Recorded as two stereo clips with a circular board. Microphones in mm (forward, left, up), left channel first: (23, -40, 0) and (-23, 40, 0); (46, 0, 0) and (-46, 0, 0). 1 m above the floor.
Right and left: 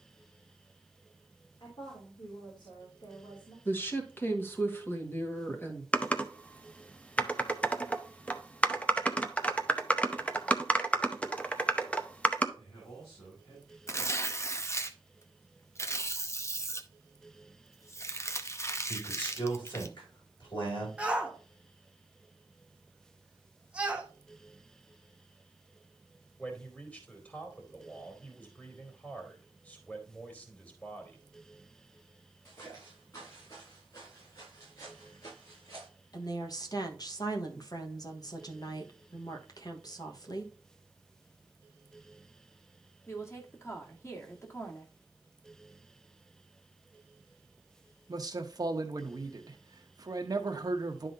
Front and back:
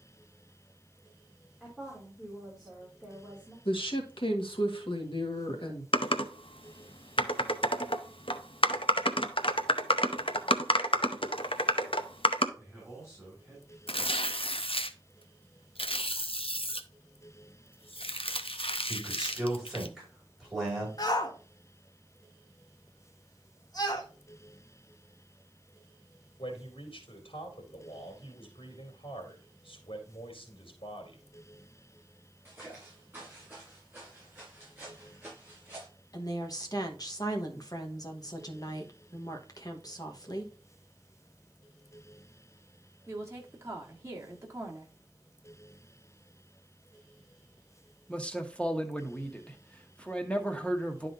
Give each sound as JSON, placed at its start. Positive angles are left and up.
{"t": 1.6, "sound": "a woman speaking", "azimuth_deg": -90, "distance_m": 3.0}
{"t": 3.6, "sound": "a woman speaking", "azimuth_deg": 5, "distance_m": 1.6}
{"t": 5.9, "sound": "typing on a keyboard", "azimuth_deg": 15, "distance_m": 0.6}
{"t": 12.6, "sound": "a man speaking", "azimuth_deg": -90, "distance_m": 6.0}
{"t": 13.9, "sound": "tearing paper", "azimuth_deg": 0, "distance_m": 0.6}
{"t": 18.9, "sound": "a man speaking", "azimuth_deg": -95, "distance_m": 5.5}
{"t": 21.0, "sound": "a shout", "azimuth_deg": 45, "distance_m": 1.4}
{"t": 26.4, "sound": "a man speaking", "azimuth_deg": 15, "distance_m": 2.5}
{"t": 32.5, "sound": "footsteps", "azimuth_deg": -110, "distance_m": 5.5}
{"t": 36.1, "sound": "a woman speaking", "azimuth_deg": -30, "distance_m": 1.2}
{"t": 43.1, "sound": "a woman speaking", "azimuth_deg": -120, "distance_m": 1.7}
{"t": 48.1, "sound": "a man speaking", "azimuth_deg": 75, "distance_m": 1.1}